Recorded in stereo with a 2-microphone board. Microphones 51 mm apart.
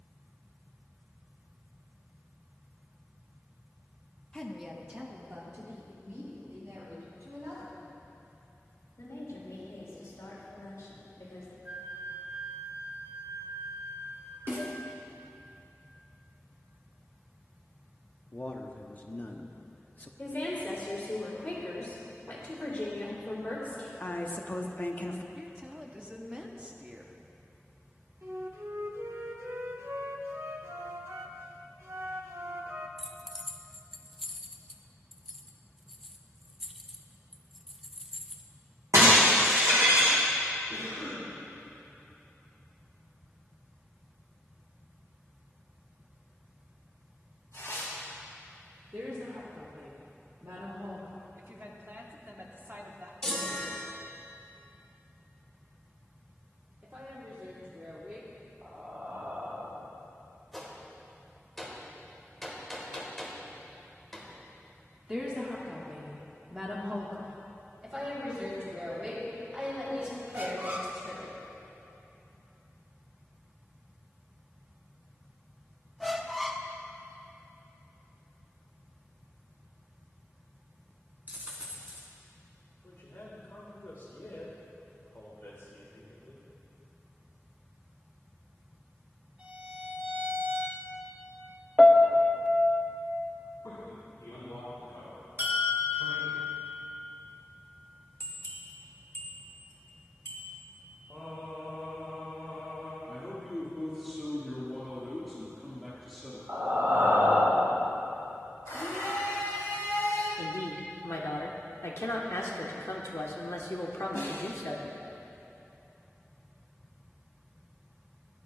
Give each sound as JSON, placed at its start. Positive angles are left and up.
{"t": 4.3, "sound": "a woman speaking", "side_deg": 20, "distance_m": 0.9}
{"t": 9.0, "sound": "a woman speaking", "side_deg": 75, "distance_m": 3.5}
{"t": 11.7, "sound": "a flute", "side_deg": -35, "distance_m": 3.0}
{"t": 14.5, "sound": "a snare drum", "side_deg": -50, "distance_m": 3.0}
{"t": 18.3, "sound": "a man speaking", "side_deg": 30, "distance_m": 0.7}
{"t": 20.2, "sound": "a woman speaking", "side_deg": 35, "distance_m": 2.5}
{"t": 24.0, "sound": "a woman speaking", "side_deg": 35, "distance_m": 0.7}
{"t": 25.4, "sound": "a woman speaking", "side_deg": -20, "distance_m": 0.7}
{"t": 28.2, "sound": "a flute", "side_deg": -60, "distance_m": 0.7}
{"t": 33.0, "sound": "keys jangling", "side_deg": -10, "distance_m": 0.5}
{"t": 38.9, "sound": "breaking glass", "side_deg": -75, "distance_m": 3.5}
{"t": 40.7, "sound": "a cough", "side_deg": 60, "distance_m": 3.0}
{"t": 47.5, "sound": "tearing paper", "side_deg": 65, "distance_m": 2.5}
{"t": 48.9, "sound": "a woman speaking", "side_deg": -70, "distance_m": 1.7}
{"t": 51.4, "sound": "a woman speaking", "side_deg": -40, "distance_m": 1.1}
{"t": 53.2, "sound": "a chime", "side_deg": 15, "distance_m": 1.3}
{"t": 56.8, "sound": "a woman speaking", "side_deg": -45, "distance_m": 1.2}
{"t": 58.6, "sound": "breathing", "side_deg": -35, "distance_m": 1.5}
{"t": 60.5, "sound": "a gunshot", "side_deg": 5, "distance_m": 1.5}
{"t": 65.1, "sound": "a woman speaking", "side_deg": -20, "distance_m": 1.3}
{"t": 67.8, "sound": "a woman speaking", "side_deg": -20, "distance_m": 3.5}
{"t": 70.3, "sound": "a squeak", "side_deg": -35, "distance_m": 0.7}
{"t": 76.0, "sound": "a squeak", "side_deg": -5, "distance_m": 0.6}
{"t": 81.3, "sound": "a dropped coin", "side_deg": -35, "distance_m": 1.9}
{"t": 82.8, "sound": "a man speaking", "side_deg": 50, "distance_m": 1.8}
{"t": 89.4, "sound": "a violin", "side_deg": -25, "distance_m": 2.5}
{"t": 91.8, "sound": "a piano", "side_deg": 0, "distance_m": 0.6}
{"t": 93.6, "sound": "a man speaking", "side_deg": 70, "distance_m": 4.0}
{"t": 95.4, "sound": "a bell", "side_deg": -45, "distance_m": 1.4}
{"t": 98.2, "sound": "a bell", "side_deg": 65, "distance_m": 1.5}
{"t": 101.1, "sound": "singing", "side_deg": -5, "distance_m": 4.0}
{"t": 103.1, "sound": "a man speaking", "side_deg": 0, "distance_m": 1.6}
{"t": 106.5, "sound": "breathing", "side_deg": -55, "distance_m": 1.9}
{"t": 108.7, "sound": "a blender", "side_deg": 65, "distance_m": 3.0}
{"t": 110.4, "sound": "a woman speaking", "side_deg": 60, "distance_m": 1.2}
{"t": 114.2, "sound": "a snare drum", "side_deg": 45, "distance_m": 0.7}